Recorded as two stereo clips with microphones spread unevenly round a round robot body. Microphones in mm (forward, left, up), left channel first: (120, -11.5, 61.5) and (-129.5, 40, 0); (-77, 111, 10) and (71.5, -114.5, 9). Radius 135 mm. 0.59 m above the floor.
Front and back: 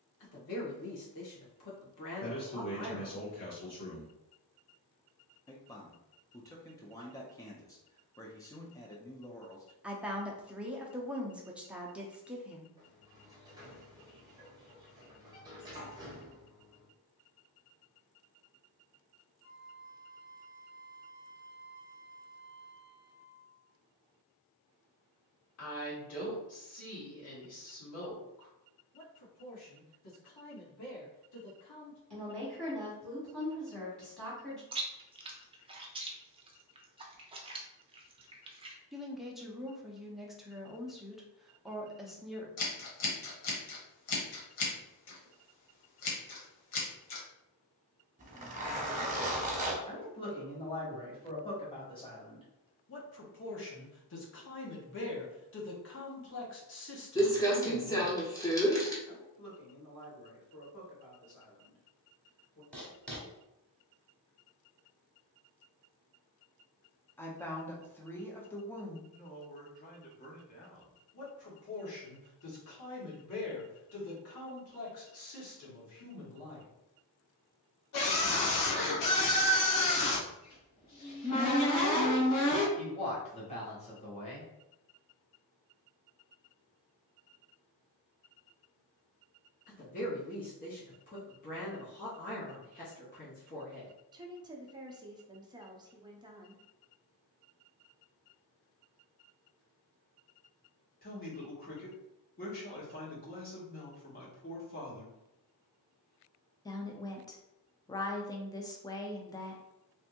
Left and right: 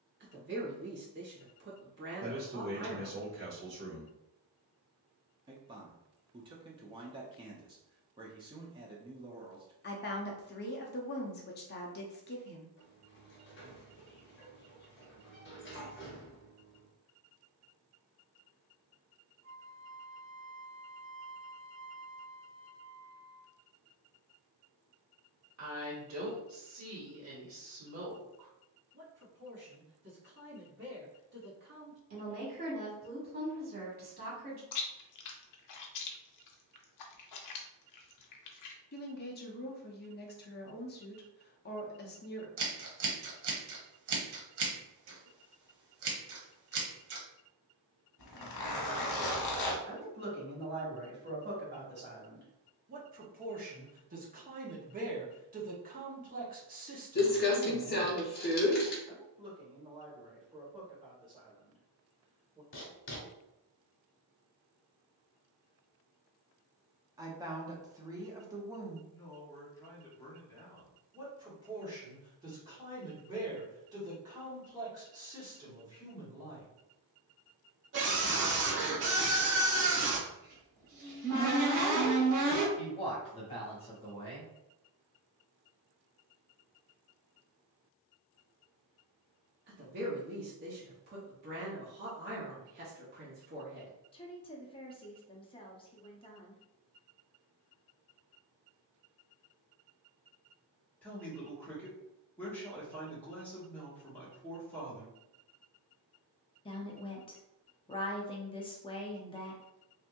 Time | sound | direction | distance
0.2 | a woman speaking | 10° right | 1.5 m
2.2 | a man speaking | 10° right | 1.8 m
5.5 | a man speaking | 105° right | 0.6 m
9.8 | a woman speaking | 105° left | 0.7 m
12.8 | a sliding door | 120° left | 1.1 m
19.4 | a flute | 40° right | 1.1 m
25.6 | a woman speaking | 40° right | 1.8 m
28.9 | a man speaking | 20° right | 1.9 m
32.1 | a woman speaking | 105° right | 1.4 m
34.7 | chewing | 100° left | 0.6 m
38.9 | a woman speaking | 100° left | 0.7 m
42.6 | scissors | 30° right | 1.1 m
48.2 | a zipper | 100° left | 1.0 m
49.9 | a man speaking | 90° right | 1.5 m
52.9 | a man speaking | 30° right | 1.0 m
57.1 | crumpling | 70° left | 1.0 m
59.1 | a man speaking | 15° left | 1.9 m
62.7 | writing | 75° left | 1.3 m
67.2 | a woman speaking | 115° right | 0.7 m
69.1 | a man speaking | 50° left | 1.3 m
71.1 | a man speaking | 15° left | 1.7 m
77.9 | a scream | 10° right | 1.3 m
80.3 | a cupboard door | 45° right | 1.6 m
82.8 | a man speaking | 60° left | 1.5 m
89.7 | a woman speaking | 70° right | 1.0 m
94.1 | a woman speaking | 175° left | 0.6 m
101.0 | a man speaking | 40° left | 1.5 m
106.7 | a woman speaking | 75° left | 0.6 m